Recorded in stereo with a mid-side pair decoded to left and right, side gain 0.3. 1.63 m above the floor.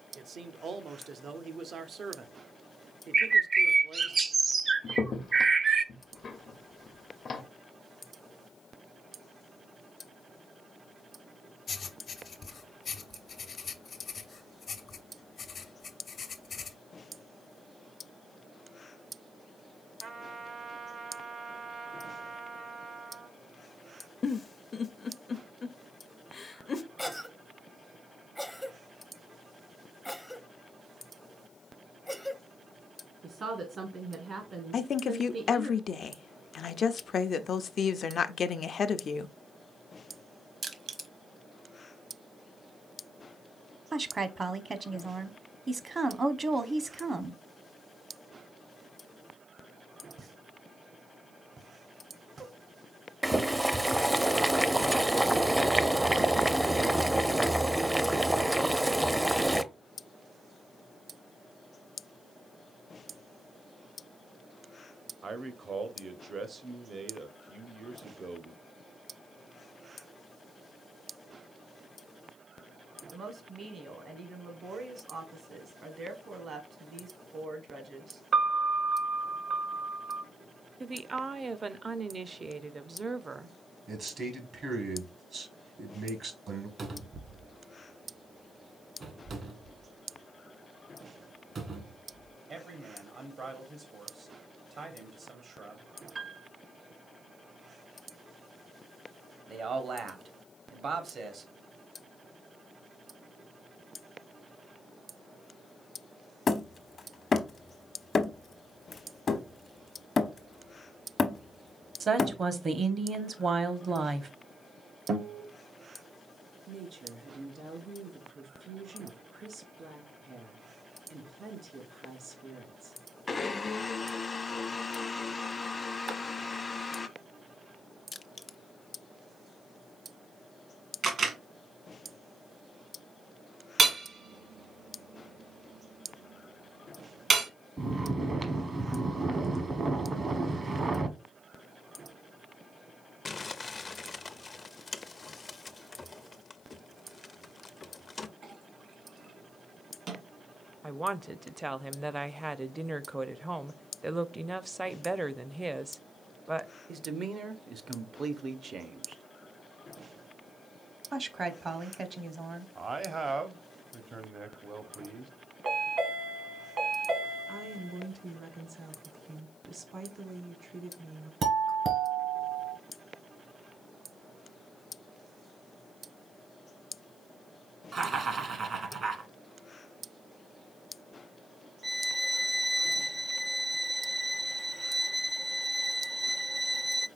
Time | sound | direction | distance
0.1 | a man speaking | 65° right | 0.7 m
3.1 | a bird | 55° right | 0.5 m
4.8 | a crack | 65° left | 0.8 m
11.7 | writing | 65° left | 0.9 m
20.0 | a trumpet | 70° right | 0.9 m
24.2 | a giggle | 50° left | 0.6 m
27.0 | a cough | 5° left | 0.6 m
33.2 | a woman speaking | 60° right | 1.4 m
34.7 | a woman speaking | 70° left | 0.6 m
40.6 | crushing | 65° right | 1.2 m
43.9 | a woman speaking | 45° right | 0.9 m
50.2 | a pop | 60° right | 0.9 m
53.2 | boiling | 15° right | 0.6 m
65.2 | a man speaking | 60° right | 0.8 m
73.1 | a woman speaking | 65° right | 1.4 m
78.3 | a piano | 60° right | 0.8 m
80.8 | a woman speaking | 45° right | 0.6 m
83.9 | a man speaking | 70° right | 1.5 m
86.8 | a cupboard door | 60° right | 1.4 m
92.5 | a man speaking | 70° right | 1.2 m
96.2 | a piano | 60° right | 0.8 m
99.5 | a man speaking | 70° right | 1.2 m
106.5 | hammering | 60° left | 0.9 m
112.0 | a woman speaking | 60° right | 1.0 m
115.1 | a guitar | 65° right | 1.0 m
116.7 | a woman speaking | 65° right | 1.7 m
123.3 | a blender | 45° left | 0.8 m
126.1 | a clap | 65° right | 1.3 m
128.1 | crushing | 40° left | 0.6 m
131.0 | a camera shutter | 70° right | 1.7 m
133.8 | hammering | 65° right | 1.5 m
137.8 | snoring | 50° right | 1.0 m
143.2 | crumpling | 45° left | 0.6 m
148.4 | a clink | 65° right | 1.6 m
150.8 | a woman speaking | 20° right | 0.6 m
156.9 | a man speaking | 65° right | 0.8 m
161.1 | a woman speaking | 55° right | 0.9 m
162.8 | a man speaking | 50° right | 0.9 m
165.6 | a chime | 70° right | 1.6 m
167.5 | a woman speaking | 55° right | 1.1 m
171.4 | a doorbell | 65° right | 1.7 m
177.9 | laughter | 70° right | 1.8 m
181.8 | a violin | 5° right | 0.6 m